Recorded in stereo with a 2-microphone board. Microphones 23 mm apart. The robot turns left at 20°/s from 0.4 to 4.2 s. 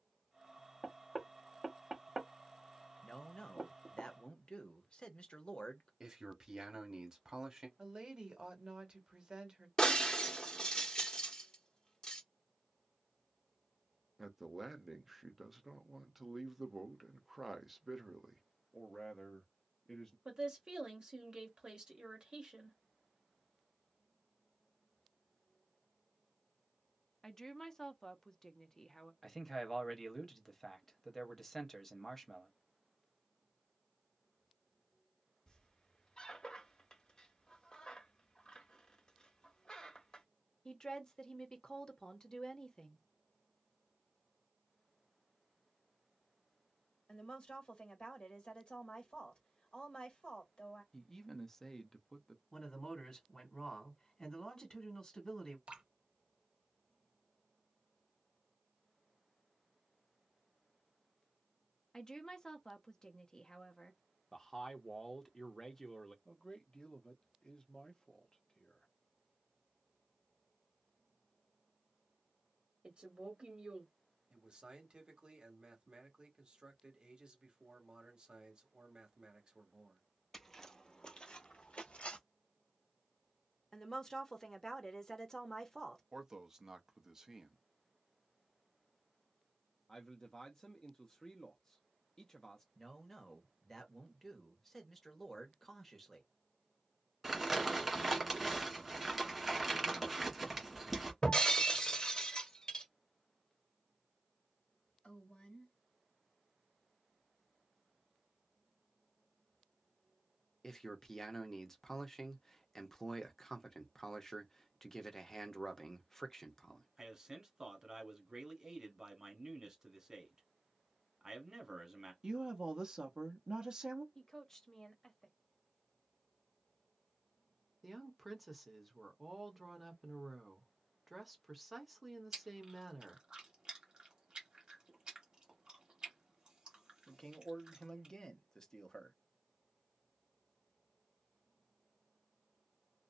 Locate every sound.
0.8 s knocking: centre (ahead or behind), 0.9 m; by 4.0 s 45° right (ahead or behind), 0.9 m
3.0 s a man speaking: 35° left (ahead or behind), 0.8 m; by 5.9 s 45° left (ahead or behind), 0.8 m
6.0 s a man speaking: 25° right (ahead or behind), 1.0 m
7.8 s a woman speaking: 40° right (ahead or behind), 1.1 m
9.8 s breaking glass: 35° left (ahead or behind), 1.1 m
14.2 s a man speaking: 10° right (ahead or behind), 0.7 m
18.7 s a man speaking: 20° left (ahead or behind), 0.6 m
20.2 s a woman speaking: 35° right (ahead or behind), 1.2 m
27.2 s a woman speaking: 20° left (ahead or behind), 0.5 m
29.2 s a man speaking: 10° left (ahead or behind), 0.9 m
35.5 s a squeak: 35° left (ahead or behind), 1.1 m
40.6 s a woman speaking: 30° left (ahead or behind), 0.7 m
47.1 s a woman speaking: 45° left (ahead or behind), 1.5 m
50.9 s a man speaking: 15° left (ahead or behind), 0.6 m
52.5 s a man speaking: 35° left (ahead or behind), 1.6 m
55.7 s dripping: 70° right (ahead or behind), 0.9 m
61.9 s a woman speaking: 25° left (ahead or behind), 0.6 m
64.3 s a man speaking: 15° left (ahead or behind), 0.6 m
66.2 s a man speaking: 30° left (ahead or behind), 0.7 m
72.8 s a woman speaking: 45° right (ahead or behind), 1.2 m
74.3 s a man speaking: 45° right (ahead or behind), 1.0 m
80.3 s footsteps: 15° left (ahead or behind), 1.2 m; by 82.2 s 65° left (ahead or behind), 1.4 m
83.7 s a woman speaking: 20° left (ahead or behind), 0.8 m
86.1 s a man speaking: 25° right (ahead or behind), 0.6 m
89.9 s a man speaking: 20° left (ahead or behind), 0.5 m
92.8 s a man speaking: 10° left (ahead or behind), 0.9 m
97.2 s crumpling: 10° right (ahead or behind), 1.4 m
101.2 s breaking glass: 35° left (ahead or behind), 1.3 m
105.0 s a woman speaking: 50° left (ahead or behind), 1.5 m
110.6 s a man speaking: 15° left (ahead or behind), 0.7 m
117.0 s a man speaking: 25° right (ahead or behind), 1.1 m
122.2 s a woman speaking: 35° right (ahead or behind), 0.6 m
124.2 s a woman speaking: 15° left (ahead or behind), 0.8 m
127.8 s a woman speaking: centre (ahead or behind), 1.0 m
132.3 s chewing: 35° right (ahead or behind), 1.4 m
137.1 s a man speaking: 30° left (ahead or behind), 0.7 m